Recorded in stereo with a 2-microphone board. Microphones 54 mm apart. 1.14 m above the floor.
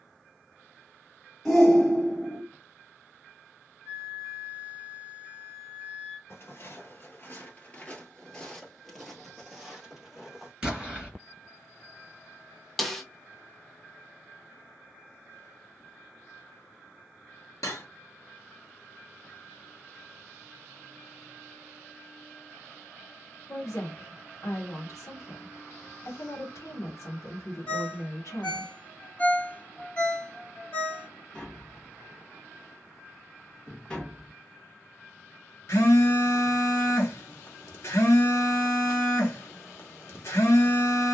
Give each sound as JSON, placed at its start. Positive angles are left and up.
{"t": 1.4, "sound": "a shout", "side_deg": 5, "distance_m": 1.8}
{"t": 3.9, "sound": "a flute", "side_deg": -25, "distance_m": 1.9}
{"t": 6.3, "sound": "footsteps", "side_deg": 45, "distance_m": 1.5}
{"t": 10.6, "sound": "an explosion", "side_deg": -15, "distance_m": 1.9}
{"t": 12.8, "sound": "a snare drum", "side_deg": 0, "distance_m": 0.6}
{"t": 17.6, "sound": "cutlery clinking", "side_deg": 65, "distance_m": 0.8}
{"t": 23.5, "sound": "a woman speaking", "side_deg": 70, "distance_m": 1.1}
{"t": 27.7, "sound": "a ringtone", "side_deg": 20, "distance_m": 1.8}
{"t": 31.3, "sound": "tapping", "side_deg": 15, "distance_m": 0.9}
{"t": 35.7, "sound": "a phone buzzing", "side_deg": 55, "distance_m": 1.0}